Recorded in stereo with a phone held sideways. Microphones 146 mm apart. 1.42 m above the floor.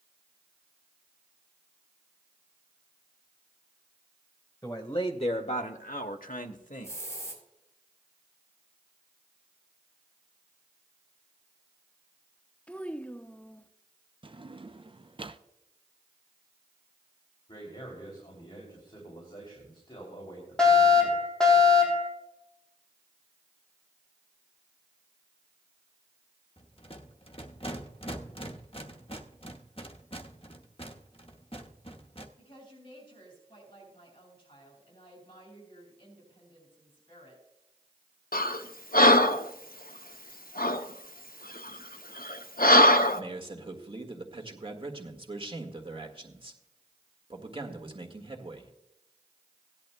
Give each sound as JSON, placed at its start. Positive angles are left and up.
{"t": 4.6, "sound": "a man speaking", "side_deg": 20, "distance_m": 1.2}
{"t": 6.8, "sound": "a hiss", "side_deg": 20, "distance_m": 4.5}
{"t": 12.7, "sound": "a child speaking", "side_deg": 10, "distance_m": 0.7}
{"t": 14.2, "sound": "a drawer", "side_deg": -35, "distance_m": 0.5}
{"t": 17.5, "sound": "a man speaking", "side_deg": 30, "distance_m": 3.0}
{"t": 20.6, "sound": "a fire alarm", "side_deg": 5, "distance_m": 5.0}
{"t": 26.6, "sound": "a rattle", "side_deg": 40, "distance_m": 1.0}
{"t": 32.4, "sound": "a woman speaking", "side_deg": 35, "distance_m": 7.0}
{"t": 38.3, "sound": "breathing", "side_deg": 85, "distance_m": 0.6}
{"t": 43.1, "sound": "a man speaking", "side_deg": -40, "distance_m": 1.7}